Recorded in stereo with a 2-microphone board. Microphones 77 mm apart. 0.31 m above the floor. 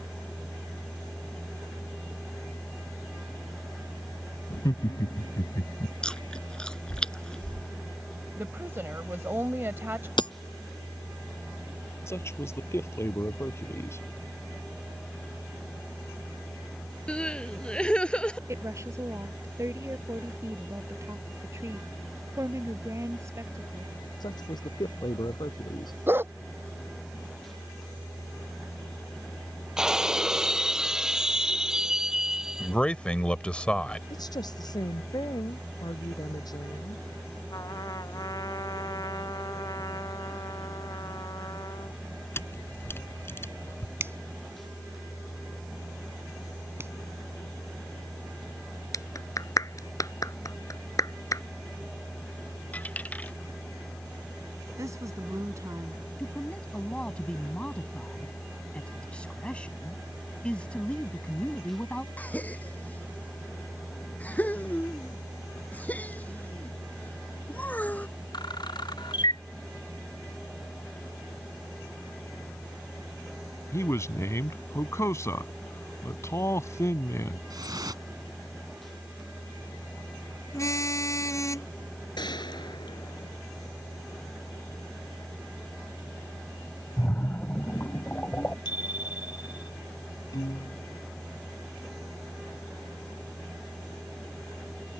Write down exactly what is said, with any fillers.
The prisoner was only attached. Such was the fifth labor of Hercules. It rushes aloft thirty or forty feet above the top of the tree, forming a grand spectacle. Such was the fifth labor of Hercules. Grayfing leapt aside. It's just the same thing, argued Imogen. This was the blue time. To permit a law to be modified at discretion is to leave the community without... He was named Hokosa, a tall, thin man.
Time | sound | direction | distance
4.5 | laughter | 50° left (ahead or behind) | ?
6.0 | chewing | 10° left (ahead or behind) | ?
8.4 | a woman speaking | 30° right (ahead or behind) | ?
10.2 | hammering | 85° left | ?
12.1 | a man speaking | 35° left (ahead or behind) | ?
17.1 | crying | 15° left (ahead or behind) | ?
18.5 | a woman speaking | 40° right (ahead or behind) | ?
24.2 | a man speaking | 65° left (ahead or behind) | ?
26.1 | a dog barking | 30° right (ahead or behind) | ?
29.8 | breaking glass | 10° right (ahead or behind) | ?
32.6 | a man speaking | 15° left (ahead or behind) | ?
34.1 | a woman speaking | 60° left (ahead or behind) | ?
37.5 | a trumpet | 55° left (ahead or behind) | ?
42.3 | a camera shutter | 35° left (ahead or behind) | ?
44.0 | a finger snap | 35° right (ahead or behind) | ?
48.9 | a clap | 45° left (ahead or behind) | ?
52.7 | a dropped coin | 20° left (ahead or behind) | ?
54.8 | a woman speaking | 45° right (ahead or behind) | ?
56.2 | a man speaking | 15° left (ahead or behind) | ?
62.2 | a gasp | 20° left (ahead or behind) | ?
68.3 | a camera shutter | 70° left (ahead or behind) | ?
73.7 | a man speaking | 40° left (ahead or behind) | ?
77.5 | dripping | 60° right (ahead or behind) | ?
80.5 | a car horn | 40° left (ahead or behind) | ?
82.2 | a gunshot | 80° left | ?
87.0 | a splash | 25° left (ahead or behind) | ?
88.7 | a bicycle bell | 70° left (ahead or behind) | ?
90.3 | a piano | 65° left (ahead or behind) | ?